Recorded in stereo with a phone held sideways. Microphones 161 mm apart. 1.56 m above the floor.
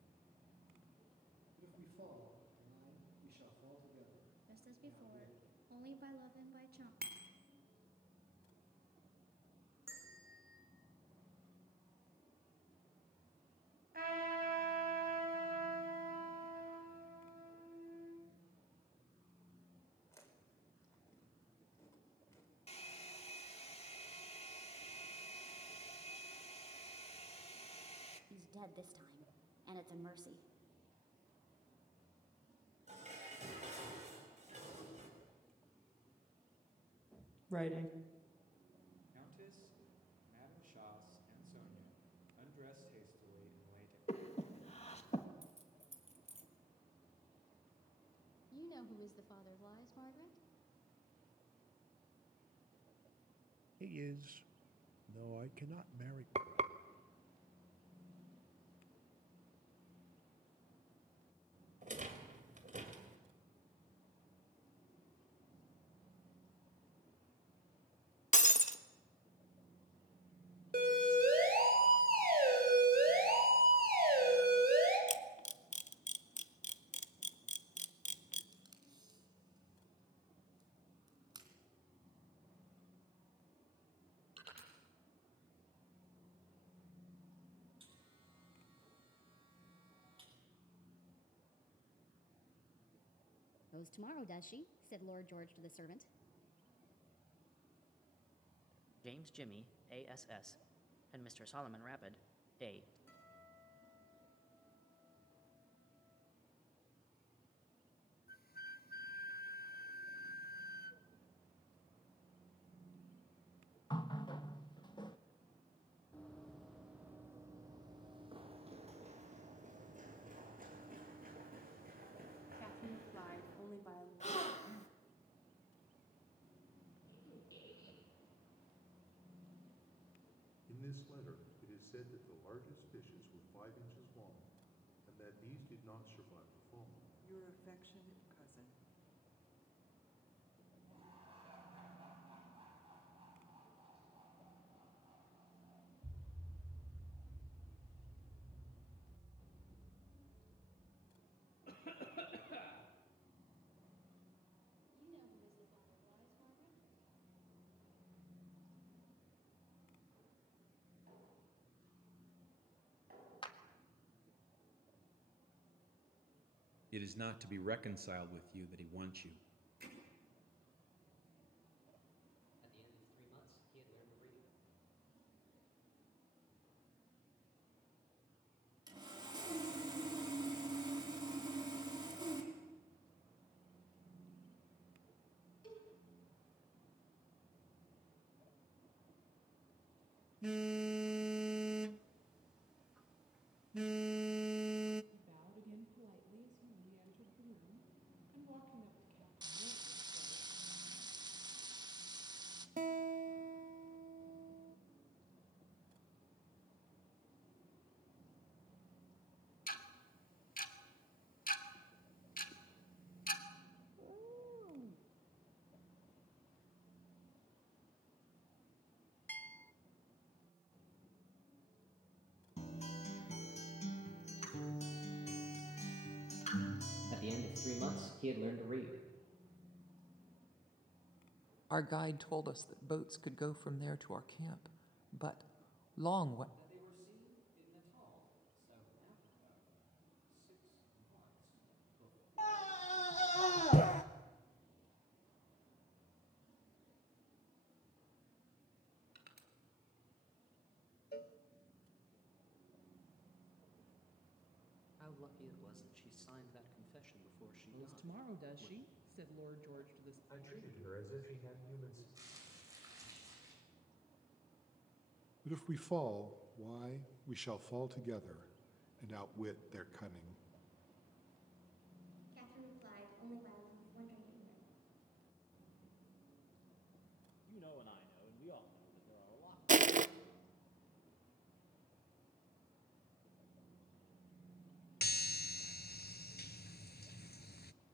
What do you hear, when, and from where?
1.6 s a man speaking: 70° right (ahead or behind), 4 m; by 5.5 s 65° right (ahead or behind), 4.5 m
4.5 s a woman speaking: 80° right, 3 m
7.0 s a bicycle bell: 70° right (ahead or behind), 3.5 m
9.9 s a bell: 15° right (ahead or behind), 5.5 m
13.9 s a trumpet: 70° right (ahead or behind), 6.5 m
20.1 s chewing: 15° left (ahead or behind), 4 m
22.7 s a hair dryer: 40° left (ahead or behind), 1.7 m
28.3 s a woman speaking: 25° right (ahead or behind), 2 m
32.9 s dishes clattering: 45° right (ahead or behind), 7 m
35.2 s writing: 5° left (ahead or behind), 2 m
39.1 s a man speaking: 60° right (ahead or behind), 4 m
44.1 s breathing: 40° left (ahead or behind), 2 m
45.4 s keys jangling: 45° right (ahead or behind), 2 m
48.5 s a woman speaking: 25° left (ahead or behind), 1.9 m
53.8 s a man speaking: 60° right (ahead or behind), 0.5 m
56.4 s frying: 40° right (ahead or behind), 0.9 m
61.8 s a rattle: 55° right (ahead or behind), 3 m
68.3 s breaking glass: 50° left (ahead or behind), 1.1 m
70.7 s a siren: 60° right (ahead or behind), 5.5 m; by 75.0 s 80° right, 6.5 m
75.1 s a camera shutter: 50° left (ahead or behind), 0.8 m
78.5 s tape being pulled: 25° right (ahead or behind), 3 m
84.4 s crushing: 40° right (ahead or behind), 7 m
87.8 s a buzzer: 35° right (ahead or behind), 8.5 m
93.7 s a woman speaking: 60° left (ahead or behind), 0.6 m
99.0 s a man speaking: 5° left (ahead or behind), 1.0 m
103.1 s a guitar: 15° left (ahead or behind), 9.5 m
108.3 s a flute: 75° left (ahead or behind), 0.6 m
113.9 s a running tap: 30° left (ahead or behind), 0.9 m
116.1 s running footsteps: 10° left (ahead or behind), 2.5 m; by 123.6 s 70° right (ahead or behind), 6 m
122.6 s a woman speaking: 15° left (ahead or behind), 3.5 m
124.2 s a gasp: 45° left (ahead or behind), 1.8 m
127.0 s a squeak: 20° left (ahead or behind), 4 m
130.7 s a man speaking: 15° left (ahead or behind), 4 m
137.2 s a woman speaking: 10° left (ahead or behind), 3.5 m
140.8 s laughter: 35° right (ahead or behind), 10 m
146.0 s an explosion: 40° right (ahead or behind), 4 m
151.7 s a cough: 70° left (ahead or behind), 2.5 m
154.9 s a woman speaking: 40° right (ahead or behind), 7 m
161.1 s a clink: 65° right (ahead or behind), 8.5 m
163.4 s a clap: 30° left (ahead or behind), 1.7 m
166.9 s a man speaking: 75° right (ahead or behind), 1.1 m
169.8 s hammering: 80° right, 6.5 m
172.6 s a man speaking: 40° left (ahead or behind), 6 m
178.9 s sawing: 25° right (ahead or behind), 4 m
185.6 s a cowbell: 30° left (ahead or behind), 10 m
190.4 s a phone buzzing: 5° right (ahead or behind), 0.6 m
195.1 s a woman speaking: 50° right (ahead or behind), 3 m
199.4 s frying: 25° right (ahead or behind), 1.1 m
202.8 s a guitar: 55° right (ahead or behind), 0.9 m
209.7 s ticking: 60° left (ahead or behind), 1.7 m
214.0 s a cat meowing: 45° right (ahead or behind), 1.1 m
219.3 s a bell: 10° left (ahead or behind), 0.6 m
222.6 s a guitar: 45° left (ahead or behind), 3.5 m
227.1 s a man speaking: 50° right (ahead or behind), 2.5 m
231.7 s a woman speaking: 30° left (ahead or behind), 0.9 m
236.6 s a man speaking: 55° right (ahead or behind), 5 m
242.4 s a scream: 50° left (ahead or behind), 0.8 m
249.2 s crushing: 80° right, 2.5 m
251.1 s a cowbell: 75° left (ahead or behind), 1.4 m
255.0 s a man speaking: 5° left (ahead or behind), 2.5 m
257.7 s a woman speaking: 75° right (ahead or behind), 1.5 m
260.3 s a man speaking: 20° left (ahead or behind), 5 m
262.1 s crumpling: 20° right (ahead or behind), 7.5 m
265.4 s a man speaking: centre (ahead or behind), 1.2 m
272.3 s a woman speaking: 90° right, 7.5 m
277.5 s a man speaking: 60° left (ahead or behind), 1.1 m
279.7 s crushing: 55° right (ahead or behind), 0.5 m
285.0 s a chime: 85° left, 0.7 m